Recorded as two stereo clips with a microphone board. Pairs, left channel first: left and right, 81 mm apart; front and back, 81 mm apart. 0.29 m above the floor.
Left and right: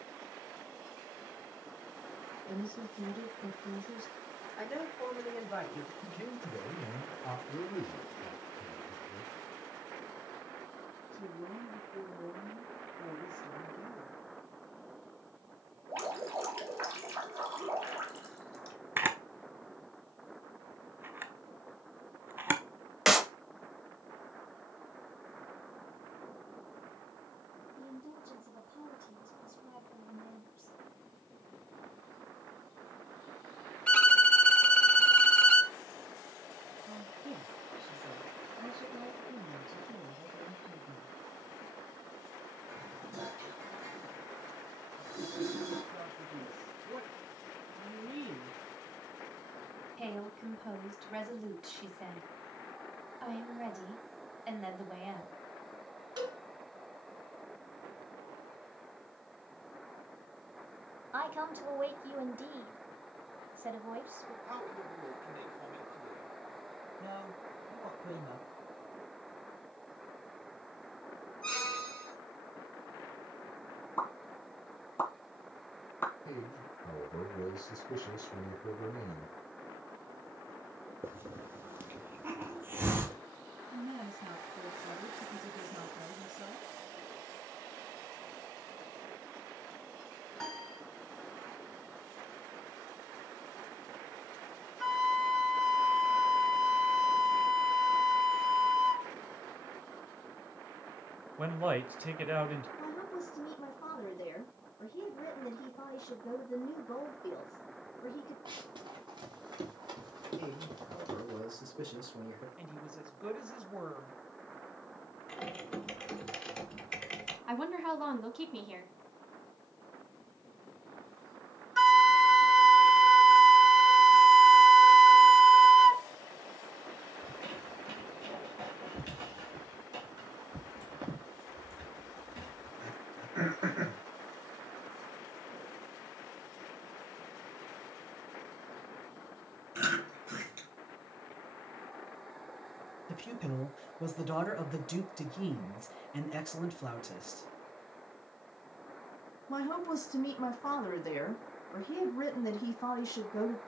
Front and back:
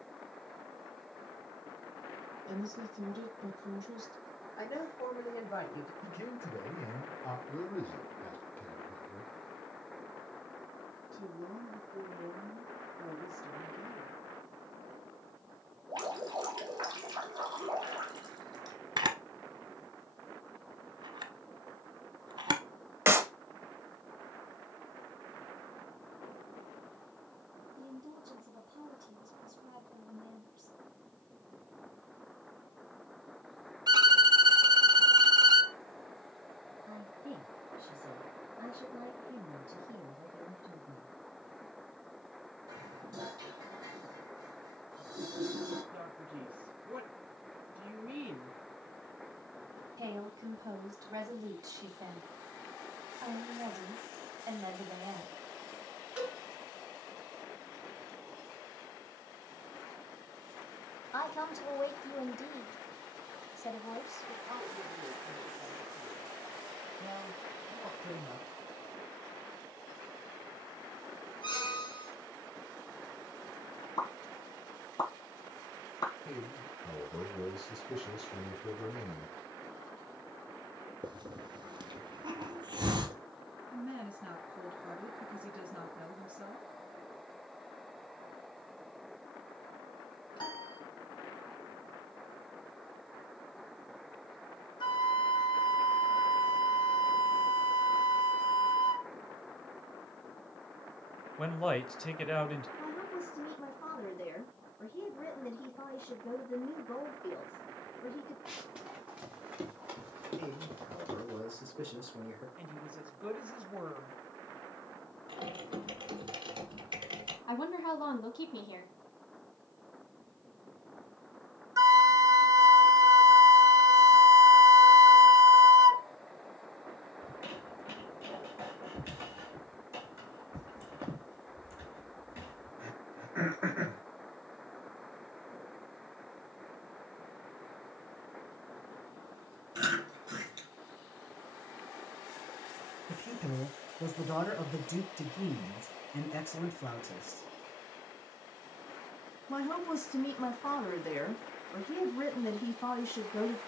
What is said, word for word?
And this was submitted for closures. I don't formally invite you to June today, and uh, where is it? To one before one, or this one here. The indulgence of a polity was prescribed by the members. Uh, yes, she said. I should like England to hear what they have told me. What do you mean? Pale, composed, resolute, she said. I am ready, and led the way out. I come to awake you indeed, said a voice. Well, not good enough. He, however, was suspicious from the further in. A man is not cold-blooded because he does not know himself. When light, take it out into... My hope was to meet my father there, for he had written that he thought I should go to the new gold fields, where he could... He, however, was suspicious when he heard... And he was as good as his word. I wonder how long they'll keep me here. The pupil was the daughter of the Duc de Guines, an excellent flautist. My hope was to meet my father there, for he had written that he thought I should go to...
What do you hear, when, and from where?
2.5 s a woman speaking: 145° right, 5.5 m
4.6 s a woman speaking: 10° left, 1.8 m
6.0 s a man speaking: 25° left, 1.3 m
7.5 s a man speaking: 65° left, 2.5 m
11.1 s a woman speaking: 145° right, 6.5 m
15.9 s dripping: 145° right, 2.5 m
19.0 s a camera shutter: 155° right, 0.9 m
23.1 s a clap: 170° right, 0.9 m
27.8 s a woman speaking: 145° right, 5 m
33.9 s a violin: 165° left, 0.7 m
36.9 s a woman speaking: 120° right, 3.5 m
42.7 s dishes clattering: 140° right, 5.5 m
45.9 s a man speaking: 115° right, 5.5 m
50.0 s a woman speaking: 170° right, 1.8 m
56.2 s a cowbell: 105° right, 2.5 m
61.1 s a woman speaking: 35° right, 1.4 m
64.4 s a man speaking: 145° right, 3 m
67.0 s a man speaking: 140° right, 6.5 m
71.4 s a squeak: 15° left, 3 m
74.0 s a pop: 30° left, 2 m
76.2 s a man speaking: 85° left, 2 m
81.0 s a hiss: 150° right, 1.5 m
83.7 s a woman speaking: 110° right, 4.5 m
90.4 s a piano: 10° left, 3.5 m
94.8 s a flute: 5° left, 2.5 m
101.4 s a man speaking: 70° right, 1.1 m
102.8 s a woman speaking: 60° left, 2 m
108.5 s running footsteps: 100° right, 2.5 m; by 111.4 s 120° right, 5.5 m
110.4 s a man speaking: 125° right, 5.5 m
112.6 s a woman speaking: 140° right, 1.2 m
115.3 s typing on a keyboard: 170° left, 1.2 m
117.5 s a woman speaking: 5° right, 2 m
121.8 s a flute: 175° right, 0.6 m
127.2 s a squeak: 125° right, 4 m
132.8 s throat clearing: 115° right, 3.5 m
139.8 s chewing: 145° right, 5.5 m
143.1 s a man speaking: 15° left, 1.6 m
149.5 s a woman speaking: 50° left, 2 m